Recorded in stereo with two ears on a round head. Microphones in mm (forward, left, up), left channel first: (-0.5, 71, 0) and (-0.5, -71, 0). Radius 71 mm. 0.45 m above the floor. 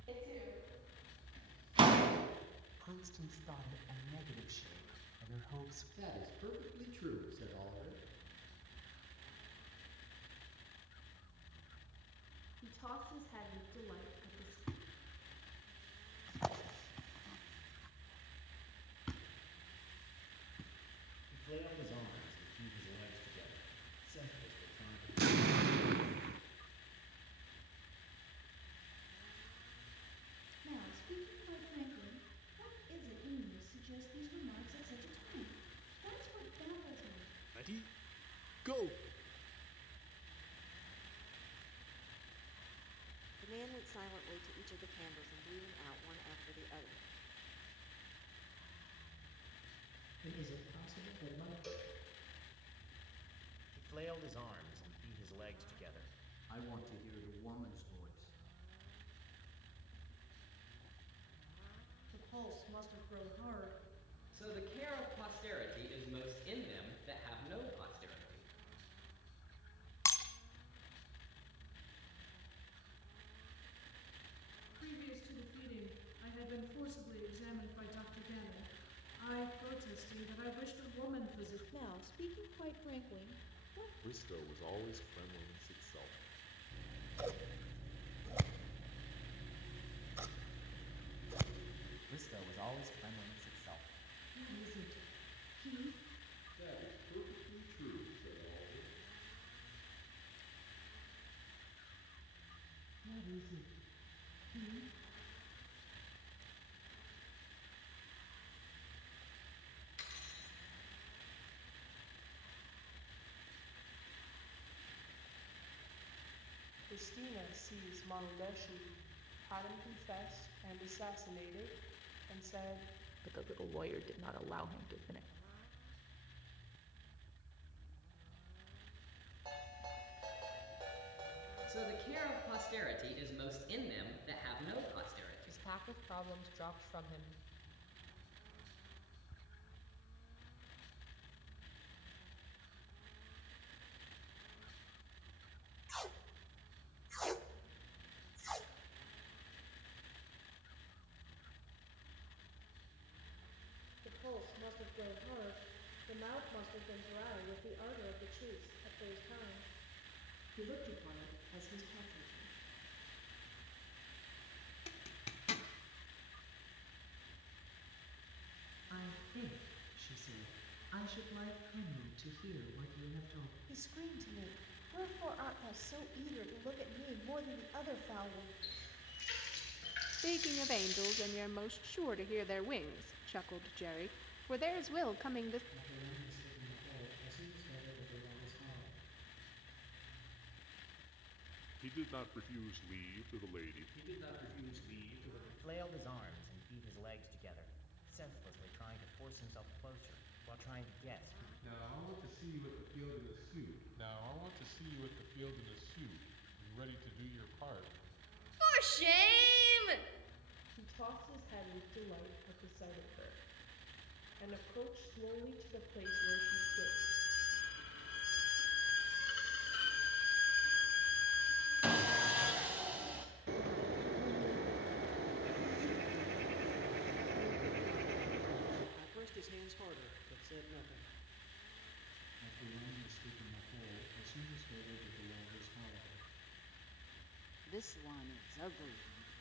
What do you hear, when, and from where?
0.1 s a door slam: 30° right (ahead or behind), 3 m
2.8 s a woman speaking: 20° right (ahead or behind), 3 m
6.0 s a man speaking: 55° right (ahead or behind), 5.5 m
12.6 s a woman speaking: 10° left (ahead or behind), 5.5 m
14.7 s a thud: 5° left (ahead or behind), 1.4 m
21.3 s a man speaking: 40° left (ahead or behind), 9 m
25.1 s an explosion: 70° right (ahead or behind), 0.8 m
30.6 s a woman speaking: 55° right (ahead or behind), 4.5 m
37.5 s a man speaking: 10° right (ahead or behind), 1.0 m
43.4 s a woman speaking: centre (ahead or behind), 1.1 m
50.2 s a man speaking: 50° left (ahead or behind), 6 m
51.6 s a cowbell: centre (ahead or behind), 6 m
53.8 s a man speaking: 5° right (ahead or behind), 2 m
56.5 s a man speaking: 20° left (ahead or behind), 4.5 m
62.1 s a woman speaking: 70° right (ahead or behind), 3.5 m
64.3 s a man speaking: 10° right (ahead or behind), 7.5 m
70.0 s breaking glass: 20° left (ahead or behind), 1.3 m
74.8 s a woman speaking: 80° left, 6 m
81.7 s a woman speaking: 35° left (ahead or behind), 2.0 m
84.0 s a man speaking: 35° left (ahead or behind), 1.3 m
86.7 s scissors: 15° right (ahead or behind), 1.2 m
92.1 s a man speaking: 20° right (ahead or behind), 3 m
94.3 s a woman speaking: 75° right (ahead or behind), 6 m
96.6 s a man speaking: 85° left, 9.5 m
103.0 s a woman speaking: 40° right (ahead or behind), 3.5 m
110.0 s cutlery clinking: 50° left (ahead or behind), 4.5 m
116.9 s a woman speaking: 20° right (ahead or behind), 2.5 m
123.2 s a woman speaking: 10° right (ahead or behind), 1.3 m
129.4 s a ringtone: 30° right (ahead or behind), 9 m
131.7 s a man speaking: 80° right, 5.5 m
135.5 s a woman speaking: 25° left (ahead or behind), 1.9 m
139.3 s ticking: 35° left (ahead or behind), 0.8 m
145.9 s tape being pulled: centre (ahead or behind), 1.0 m
154.1 s a woman speaking: 55° right (ahead or behind), 2.5 m
160.6 s a woman speaking: 40° right (ahead or behind), 6.5 m
164.9 s a zipper: 40° left (ahead or behind), 1.3 m
168.9 s a woman speaking: 75° right (ahead or behind), 4.5 m
173.7 s a woman speaking: 15° right (ahead or behind), 2.5 m
178.6 s a running tap: 75° left (ahead or behind), 5 m
180.2 s a woman speaking: 5° left (ahead or behind), 0.8 m
185.7 s a man speaking: 65° right (ahead or behind), 8 m
191.8 s a man speaking: 10° left (ahead or behind), 1.0 m
193.9 s a man speaking: 65° left (ahead or behind), 8.5 m
195.5 s a man speaking: 15° left (ahead or behind), 2.5 m
201.6 s a man speaking: 65° right (ahead or behind), 4 m
204.0 s a man speaking: 35° right (ahead or behind), 2.5 m
208.6 s a shout: 65° right (ahead or behind), 1.7 m
210.8 s a woman speaking: 50° left (ahead or behind), 2 m
216.1 s a violin: 80° left, 1.4 m
221.8 s sawing: 10° right (ahead or behind), 3 m
223.5 s a bird: 70° right (ahead or behind), 1.8 m
229.0 s a man speaking: 40° right (ahead or behind), 1.6 m
232.4 s a man speaking: 40° right (ahead or behind), 4 m
237.7 s a woman speaking: 15° left (ahead or behind), 0.7 m